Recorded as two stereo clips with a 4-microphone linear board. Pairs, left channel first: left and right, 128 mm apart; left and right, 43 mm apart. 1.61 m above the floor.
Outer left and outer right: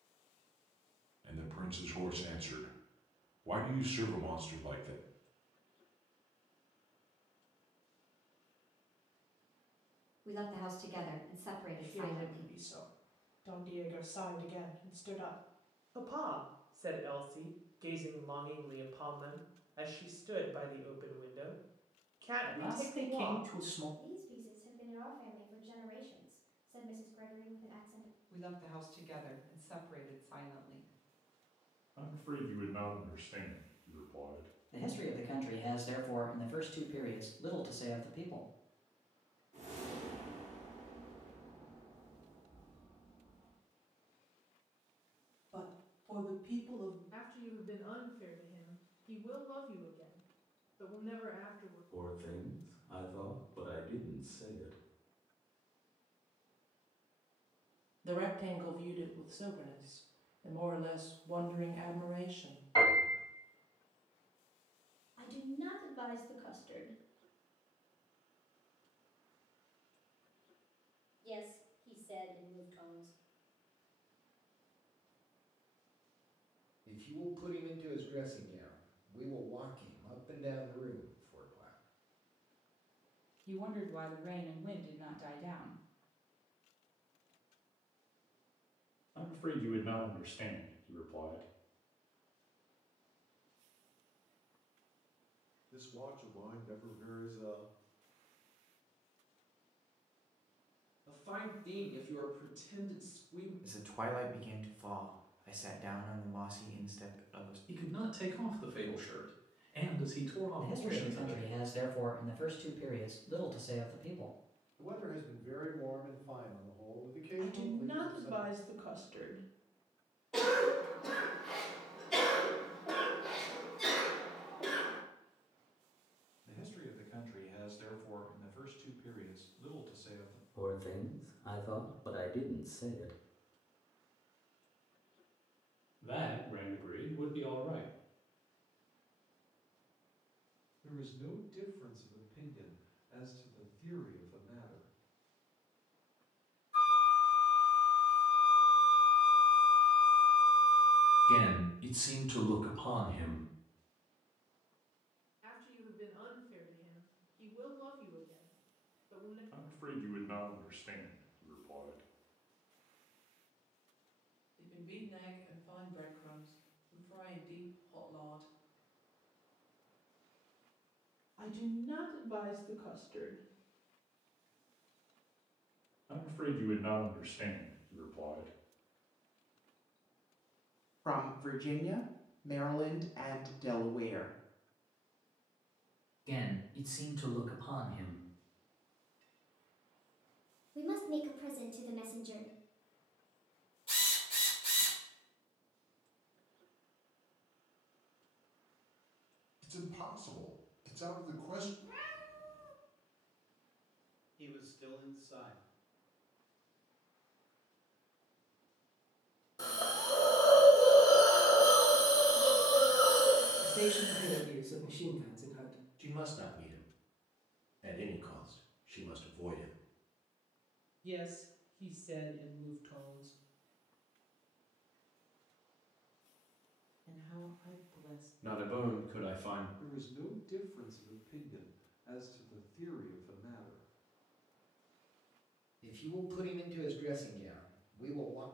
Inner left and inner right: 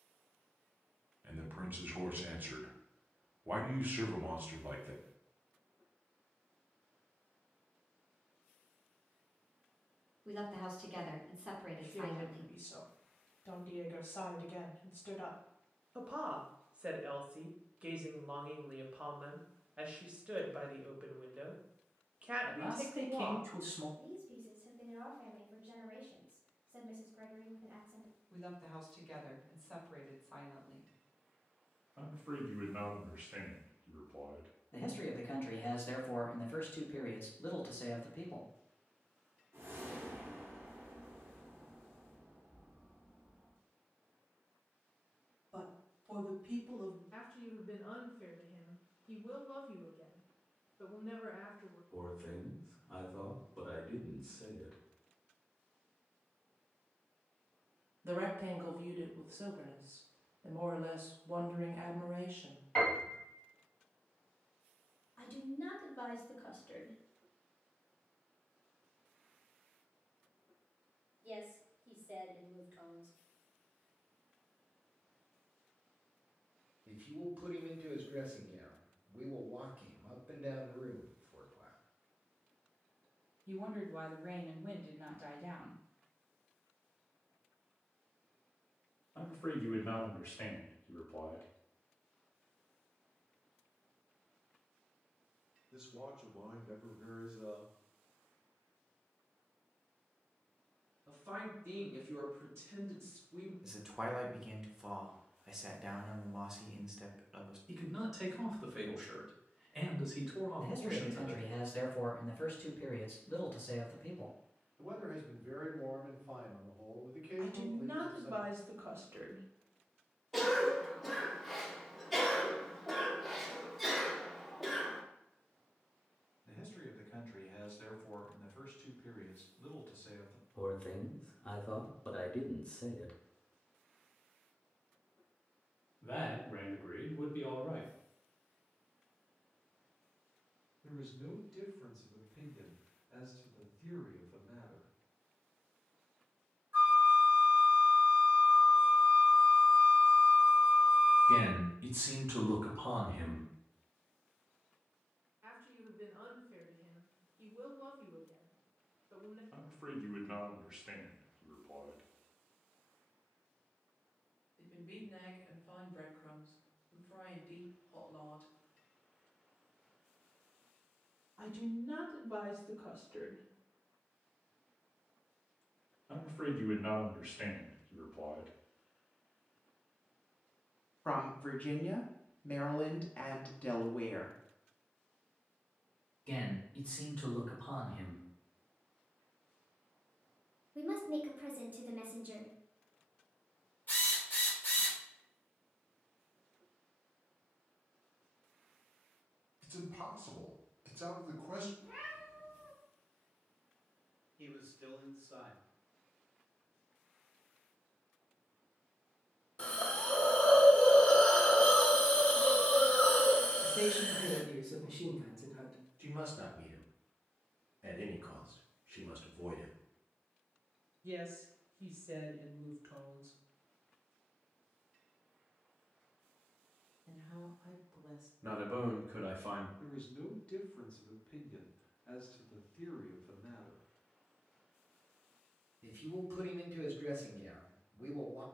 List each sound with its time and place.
1.2 s a man speaking: 50° right (ahead or behind), 0.6 m
10.2 s a woman speaking: 25° right (ahead or behind), 0.7 m
11.7 s a woman speaking: 55° left (ahead or behind), 1.3 m
15.9 s a woman speaking: 30° right (ahead or behind), 0.5 m
22.4 s a man speaking: 75° right (ahead or behind), 1.0 m
24.0 s a woman speaking: 40° right (ahead or behind), 0.7 m
28.3 s a woman speaking: centre (ahead or behind), 1.2 m
32.0 s a man speaking: 40° right (ahead or behind), 0.8 m
34.7 s a man speaking: 55° left (ahead or behind), 0.7 m
39.5 s a whoosh: 65° right (ahead or behind), 0.6 m
45.5 s a woman speaking: 25° right (ahead or behind), 1.9 m
47.1 s a woman speaking: 10° left (ahead or behind), 0.7 m
51.9 s a man speaking: 5° right (ahead or behind), 1.1 m
58.0 s a woman speaking: 70° right (ahead or behind), 1.0 m
62.8 s a piano: 30° left (ahead or behind), 1.6 m
65.2 s a woman speaking: 55° left (ahead or behind), 0.9 m
71.2 s a woman speaking: 35° right (ahead or behind), 1.5 m
76.9 s a man speaking: 40° right (ahead or behind), 0.5 m
83.5 s a woman speaking: 70° right (ahead or behind), 1.1 m
89.2 s a man speaking: 80° left, 0.8 m
95.7 s a man speaking: 15° right (ahead or behind), 0.8 m
101.1 s a woman speaking: 80° right, 1.4 m
103.6 s a man speaking: 10° right (ahead or behind), 0.5 m
107.7 s a man speaking: 10° right (ahead or behind), 1.1 m
110.6 s a man speaking: 65° left (ahead or behind), 1.4 m
114.8 s a man speaking: 40° right (ahead or behind), 1.6 m
117.4 s a woman speaking: 75° right (ahead or behind), 0.6 m
120.3 s a cough: centre (ahead or behind), 0.6 m
126.5 s a man speaking: 50° left (ahead or behind), 1.5 m
130.5 s a man speaking: 25° left (ahead or behind), 0.6 m
136.0 s a man speaking: 55° left (ahead or behind), 0.8 m
140.8 s a man speaking: 5° left (ahead or behind), 1.2 m
146.7 s a flute: 55° right (ahead or behind), 1.3 m
151.3 s a man speaking: 80° right, 1.3 m
155.4 s a woman speaking: 60° right (ahead or behind), 1.2 m
159.5 s a man speaking: 15° right (ahead or behind), 0.6 m
164.6 s a woman speaking: 45° left (ahead or behind), 1.3 m
171.4 s a woman speaking: 60° right (ahead or behind), 1.0 m
176.1 s a man speaking: 15° right (ahead or behind), 1.2 m
181.1 s a woman speaking: 30° left (ahead or behind), 0.5 m
186.3 s a man speaking: 30° left (ahead or behind), 1.1 m
190.8 s a woman speaking: 40° right (ahead or behind), 0.6 m
193.9 s a drill: 45° left (ahead or behind), 0.8 m
199.6 s a man speaking: 50° right (ahead or behind), 0.7 m
201.8 s a cat meowing: 20° right (ahead or behind), 1.2 m
204.4 s a man speaking: 60° right (ahead or behind), 1.2 m
209.6 s a hiss: 25° left (ahead or behind), 0.5 m
213.6 s a man speaking: centre (ahead or behind), 0.7 m
216.0 s a man speaking: 55° right (ahead or behind), 1.3 m
221.0 s a woman speaking: 80° right, 0.8 m
227.1 s a woman speaking: 10° right (ahead or behind), 1.3 m
228.4 s a man speaking: 75° right (ahead or behind), 0.9 m
229.8 s a man speaking: 25° left (ahead or behind), 0.6 m
235.8 s a man speaking: 75° right (ahead or behind), 1.4 m